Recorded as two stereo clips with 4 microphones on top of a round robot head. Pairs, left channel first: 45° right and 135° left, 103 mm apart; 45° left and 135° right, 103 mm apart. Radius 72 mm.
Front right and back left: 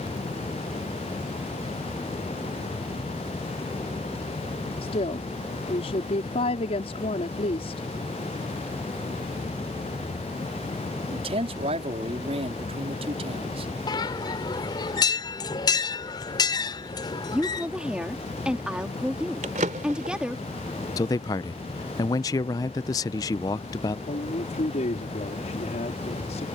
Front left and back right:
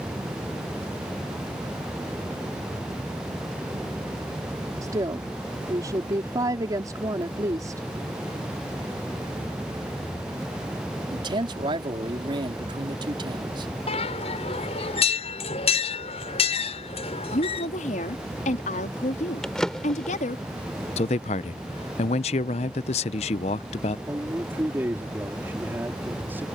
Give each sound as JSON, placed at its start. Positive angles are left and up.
{"t": 4.8, "sound": "a woman speaking", "azimuth_deg": -80}
{"t": 11.1, "sound": "a man speaking", "azimuth_deg": 175}
{"t": 13.9, "sound": "a bell", "azimuth_deg": 10}
{"t": 17.3, "sound": "a woman speaking", "azimuth_deg": 55}
{"t": 19.4, "sound": "a drawer", "azimuth_deg": 125}
{"t": 21.0, "sound": "a man speaking", "azimuth_deg": 15}
{"t": 24.1, "sound": "a man speaking", "azimuth_deg": -65}